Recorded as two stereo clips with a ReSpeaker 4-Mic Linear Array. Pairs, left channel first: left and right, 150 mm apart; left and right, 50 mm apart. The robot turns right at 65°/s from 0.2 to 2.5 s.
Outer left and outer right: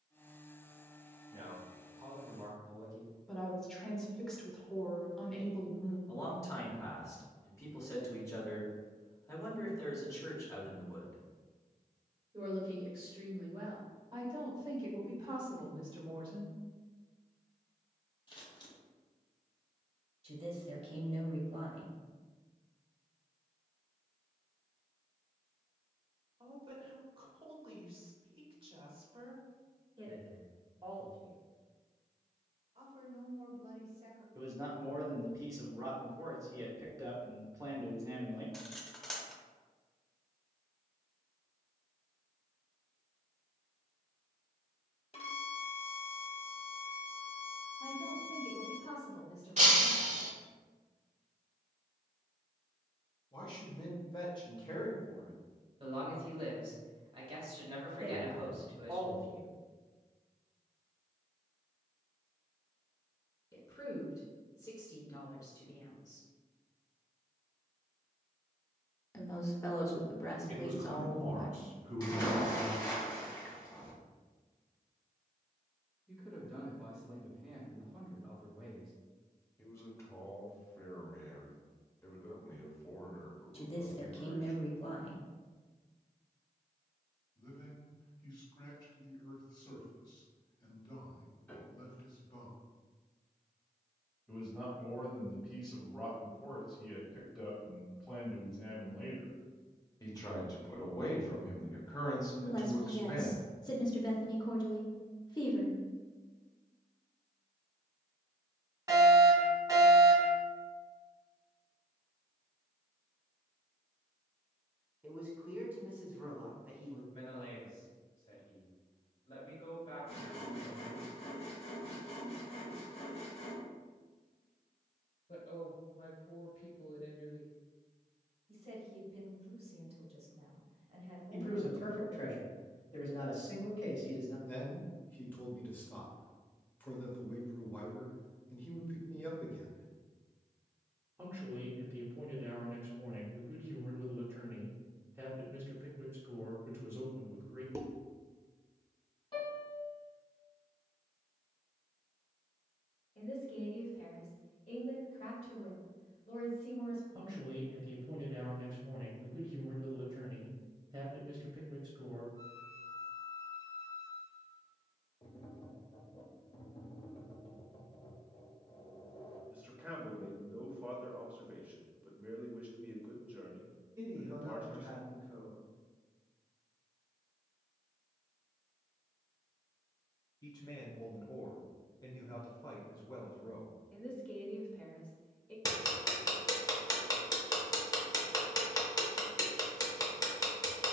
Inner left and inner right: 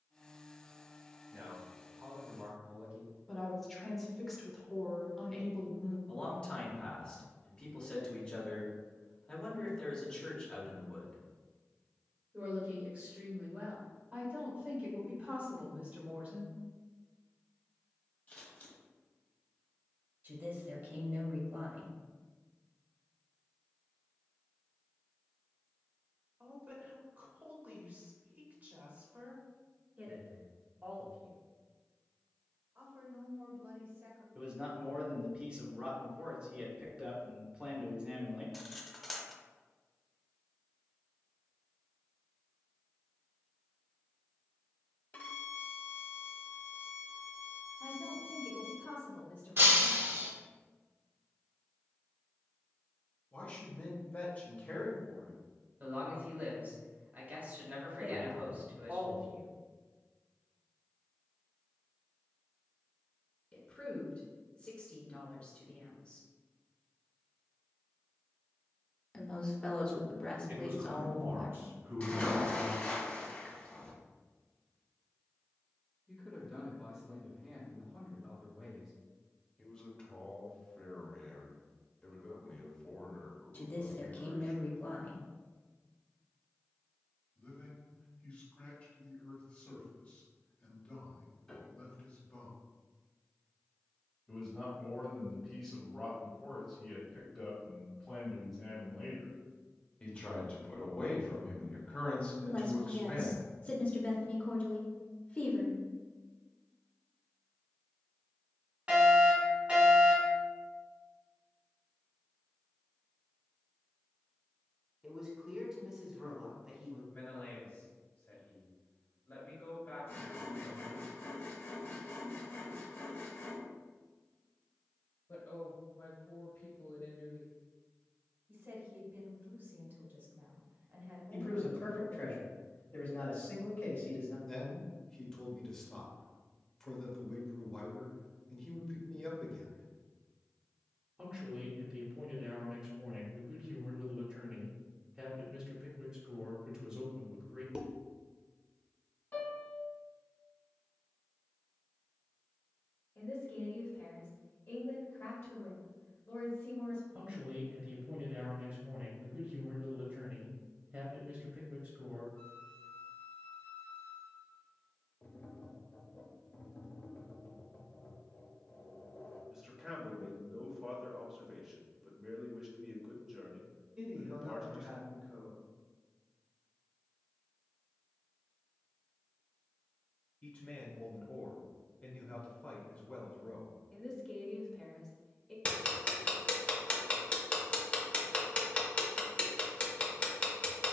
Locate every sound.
1.3 s a man speaking: 120° right, 0.9 m; by 3.2 s 45° right, 0.9 m
3.3 s a woman speaking: 5° left (ahead or behind), 1.1 m
6.1 s a man speaking: 20° left (ahead or behind), 1.1 m
12.3 s a woman speaking: 40° right (ahead or behind), 1.4 m
14.1 s a woman speaking: 35° right (ahead or behind), 1.6 m
18.3 s scissors: 30° left (ahead or behind), 1.0 m
20.2 s a woman speaking: 45° right (ahead or behind), 1.2 m
26.4 s a woman speaking: 40° right (ahead or behind), 1.2 m
30.0 s a woman speaking: 35° right (ahead or behind), 0.9 m
32.8 s a woman speaking: 50° right (ahead or behind), 1.6 m
34.4 s a man speaking: 25° right (ahead or behind), 1.1 m
38.5 s cutlery clinking: 5° left (ahead or behind), 0.6 m
45.1 s a violin: 40° left (ahead or behind), 0.6 m
47.8 s a woman speaking: 45° left (ahead or behind), 1.1 m
49.6 s breaking glass: 55° right (ahead or behind), 0.8 m
53.3 s a man speaking: 30° left (ahead or behind), 1.3 m
55.8 s a man speaking: 40° right (ahead or behind), 1.5 m
58.0 s a woman speaking: 20° right (ahead or behind), 1.0 m
63.5 s a woman speaking: 25° left (ahead or behind), 1.5 m
69.1 s a woman speaking: 20° left (ahead or behind), 0.8 m
70.5 s a man speaking: 50° right (ahead or behind), 1.7 m
72.0 s a splash: 25° left (ahead or behind), 1.2 m
76.1 s a man speaking: centre (ahead or behind), 1.6 m
79.6 s a man speaking: 20° left (ahead or behind), 1.0 m
83.5 s a woman speaking: 40° left (ahead or behind), 1.0 m
87.3 s a man speaking: 30° left (ahead or behind), 1.8 m
91.5 s a piano: 10° left (ahead or behind), 1.0 m
94.3 s a man speaking: centre (ahead or behind), 2.0 m
100.0 s a man speaking: 25° left (ahead or behind), 1.1 m
102.4 s a woman speaking: 30° left (ahead or behind), 0.8 m
108.9 s a fire alarm: 25° right (ahead or behind), 2.0 m
115.0 s a man speaking: 10° right (ahead or behind), 0.9 m
117.1 s a man speaking: 45° left (ahead or behind), 2.0 m
120.1 s sawing: 45° left (ahead or behind), 0.9 m
125.3 s a woman speaking: 55° left (ahead or behind), 1.5 m
128.5 s a woman speaking: 40° right (ahead or behind), 1.0 m
131.3 s a man speaking: 50° left (ahead or behind), 2.0 m
134.5 s a man speaking: 10° left (ahead or behind), 0.9 m
141.2 s a man speaking: 15° right (ahead or behind), 1.4 m
147.8 s dishes clattering: 20° right (ahead or behind), 0.6 m
149.3 s a piano: 35° left (ahead or behind), 1.3 m
153.2 s a woman speaking: 50° left (ahead or behind), 1.4 m
157.1 s a man speaking: 35° right (ahead or behind), 1.0 m
162.3 s a flute: 25° left (ahead or behind), 0.9 m
165.2 s tapping: 35° left (ahead or behind), 0.7 m
169.5 s a man speaking: 10° right (ahead or behind), 1.0 m
174.0 s a man speaking: 20° right (ahead or behind), 1.3 m
180.4 s a man speaking: 25° left (ahead or behind), 0.9 m
183.9 s a woman speaking: 10° left (ahead or behind), 0.9 m
185.7 s ticking: 25° left (ahead or behind), 0.6 m